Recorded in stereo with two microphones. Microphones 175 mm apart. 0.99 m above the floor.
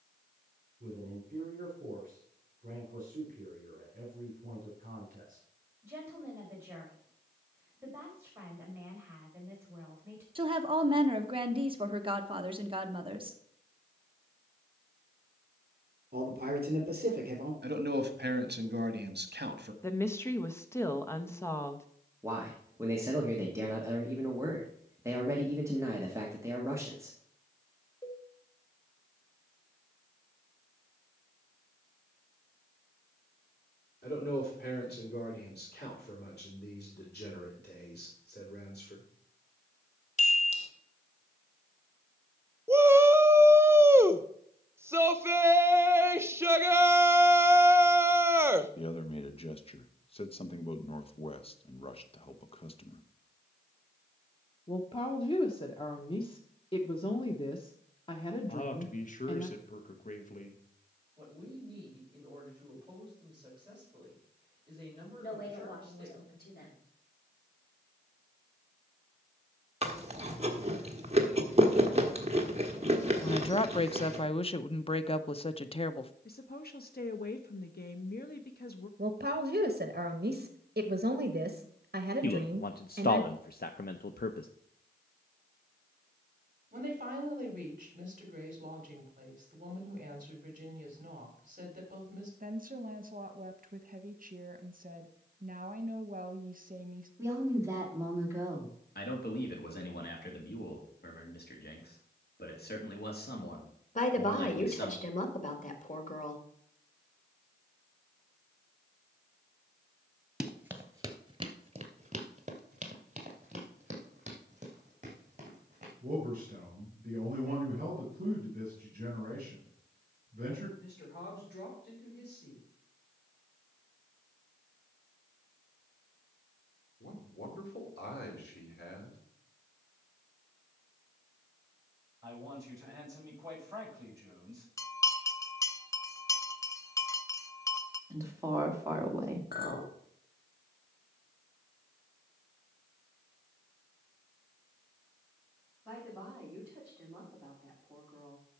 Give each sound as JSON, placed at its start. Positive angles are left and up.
{"t": 0.8, "sound": "a man speaking", "side_deg": -50, "distance_m": 4.0}
{"t": 5.8, "sound": "a woman speaking", "side_deg": -15, "distance_m": 4.5}
{"t": 10.3, "sound": "a woman speaking", "side_deg": -30, "distance_m": 0.9}
{"t": 16.1, "sound": "a man speaking", "side_deg": -60, "distance_m": 3.0}
{"t": 17.6, "sound": "a man speaking", "side_deg": -70, "distance_m": 1.2}
{"t": 19.8, "sound": "a woman speaking", "side_deg": 15, "distance_m": 0.9}
{"t": 22.2, "sound": "a man speaking", "side_deg": -15, "distance_m": 1.4}
{"t": 28.0, "sound": "a cowbell", "side_deg": 25, "distance_m": 1.9}
{"t": 34.0, "sound": "a man speaking", "side_deg": 70, "distance_m": 3.0}
{"t": 40.2, "sound": "a chime", "side_deg": 40, "distance_m": 1.4}
{"t": 42.7, "sound": "a shout", "side_deg": -15, "distance_m": 0.6}
{"t": 48.8, "sound": "a man speaking", "side_deg": 35, "distance_m": 0.8}
{"t": 54.7, "sound": "a woman speaking", "side_deg": 30, "distance_m": 0.8}
{"t": 58.5, "sound": "a man speaking", "side_deg": 45, "distance_m": 1.1}
{"t": 61.2, "sound": "a woman speaking", "side_deg": -25, "distance_m": 5.5}
{"t": 65.2, "sound": "a woman speaking", "side_deg": 65, "distance_m": 3.5}
{"t": 69.8, "sound": "chewing", "side_deg": -40, "distance_m": 1.3}
{"t": 73.2, "sound": "a woman speaking", "side_deg": 35, "distance_m": 0.6}
{"t": 76.2, "sound": "a woman speaking", "side_deg": 65, "distance_m": 0.7}
{"t": 79.0, "sound": "a woman speaking", "side_deg": -65, "distance_m": 1.0}
{"t": 82.2, "sound": "a man speaking", "side_deg": 60, "distance_m": 0.5}
{"t": 86.7, "sound": "a woman speaking", "side_deg": -50, "distance_m": 3.0}
{"t": 92.4, "sound": "a woman speaking", "side_deg": -50, "distance_m": 1.2}
{"t": 97.2, "sound": "a woman speaking", "side_deg": -15, "distance_m": 2.5}
{"t": 99.0, "sound": "a man speaking", "side_deg": 65, "distance_m": 1.8}
{"t": 104.0, "sound": "a woman speaking", "side_deg": 45, "distance_m": 1.6}
{"t": 110.4, "sound": "running footsteps", "side_deg": -5, "distance_m": 1.1}
{"t": 116.0, "sound": "a man speaking", "side_deg": -50, "distance_m": 4.5}
{"t": 120.8, "sound": "a woman speaking", "side_deg": 75, "distance_m": 4.0}
{"t": 127.0, "sound": "a man speaking", "side_deg": 80, "distance_m": 2.5}
{"t": 132.2, "sound": "a man speaking", "side_deg": -20, "distance_m": 6.0}
{"t": 134.8, "sound": "a bell", "side_deg": 20, "distance_m": 0.5}
{"t": 138.1, "sound": "a woman speaking", "side_deg": -15, "distance_m": 1.9}
{"t": 139.5, "sound": "a clink", "side_deg": 65, "distance_m": 1.3}
{"t": 145.8, "sound": "a woman speaking", "side_deg": -5, "distance_m": 6.5}